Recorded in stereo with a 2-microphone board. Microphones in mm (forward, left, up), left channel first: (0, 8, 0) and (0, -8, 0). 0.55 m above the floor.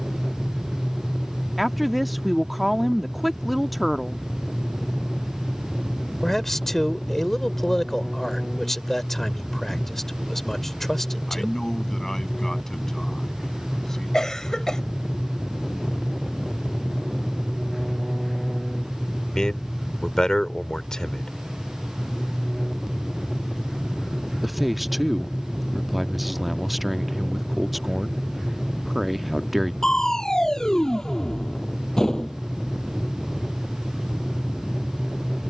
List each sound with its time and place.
1.6 s a woman speaking: 5° right (ahead or behind)
6.2 s a man speaking: 20° left (ahead or behind)
11.3 s a man speaking: 30° left (ahead or behind)
14.1 s a cough: 35° left (ahead or behind)
19.3 s a man speaking: 45° left (ahead or behind)
24.4 s a man speaking: 10° right (ahead or behind)
29.8 s crushing: 35° left (ahead or behind)